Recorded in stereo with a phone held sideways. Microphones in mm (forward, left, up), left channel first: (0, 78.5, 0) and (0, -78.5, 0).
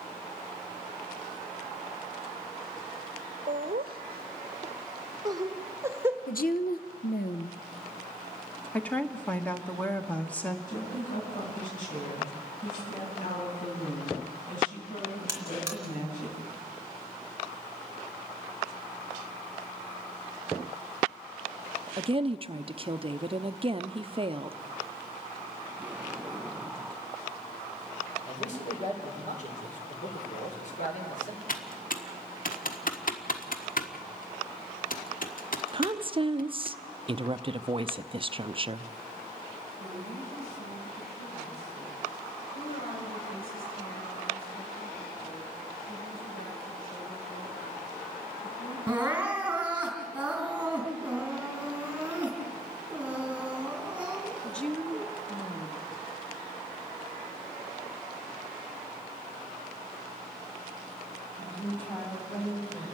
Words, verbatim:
June Moon. I tried to find out the whereabouts of the pickup off his chair. He stepped out of the room as she played Dead Magic. Again he tried to kill David, and again he failed. I recently read about Hutchins' The Book of Yours describing the symptoms. Constance, interrupted a voice at this juncture. June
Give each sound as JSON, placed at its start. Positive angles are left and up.
{"t": 3.5, "sound": "laughter", "side_deg": -55, "distance_m": 0.8}
{"t": 6.3, "sound": "a woman speaking", "side_deg": 65, "distance_m": 0.7}
{"t": 8.7, "sound": "a woman speaking", "side_deg": 10, "distance_m": 1.5}
{"t": 10.7, "sound": "a woman speaking", "side_deg": 55, "distance_m": 9.5}
{"t": 15.3, "sound": "a buzzer", "side_deg": -15, "distance_m": 3.0}
{"t": 22.0, "sound": "a woman speaking", "side_deg": -35, "distance_m": 0.7}
{"t": 25.8, "sound": "an explosion", "side_deg": -10, "distance_m": 3.5}
{"t": 28.2, "sound": "a man speaking", "side_deg": 50, "distance_m": 4.5}
{"t": 31.5, "sound": "typing on a keyboard", "side_deg": 60, "distance_m": 1.5}
{"t": 35.7, "sound": "a woman speaking", "side_deg": -35, "distance_m": 0.6}
{"t": 39.8, "sound": "a woman speaking", "side_deg": 90, "distance_m": 8.5}
{"t": 42.5, "sound": "a woman speaking", "side_deg": 65, "distance_m": 9.0}
{"t": 48.9, "sound": "crying", "side_deg": -10, "distance_m": 3.5}
{"t": 54.4, "sound": "a woman speaking", "side_deg": 5, "distance_m": 1.5}
{"t": 61.4, "sound": "a woman speaking", "side_deg": 10, "distance_m": 7.0}